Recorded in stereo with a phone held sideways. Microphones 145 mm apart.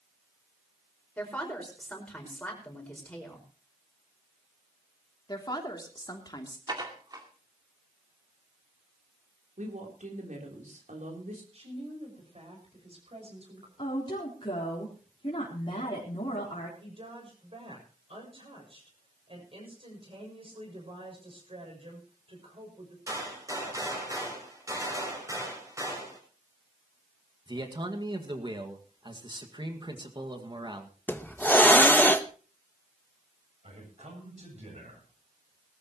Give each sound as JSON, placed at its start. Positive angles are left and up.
{"t": 1.2, "sound": "a woman speaking", "side_deg": 10, "distance_m": 5.0}
{"t": 5.3, "sound": "a woman speaking", "side_deg": 30, "distance_m": 3.0}
{"t": 6.7, "sound": "dishes clattering", "side_deg": -30, "distance_m": 2.5}
{"t": 9.6, "sound": "a woman speaking", "side_deg": -60, "distance_m": 3.5}
{"t": 11.5, "sound": "a woman speaking", "side_deg": -45, "distance_m": 5.5}
{"t": 13.8, "sound": "a woman speaking", "side_deg": 40, "distance_m": 4.0}
{"t": 16.8, "sound": "a woman speaking", "side_deg": -40, "distance_m": 7.0}
{"t": 23.1, "sound": "a gunshot", "side_deg": -20, "distance_m": 6.5}
{"t": 27.5, "sound": "a man speaking", "side_deg": -30, "distance_m": 1.9}
{"t": 31.1, "sound": "a hiss", "side_deg": 15, "distance_m": 0.9}
{"t": 33.6, "sound": "a man speaking", "side_deg": -50, "distance_m": 7.5}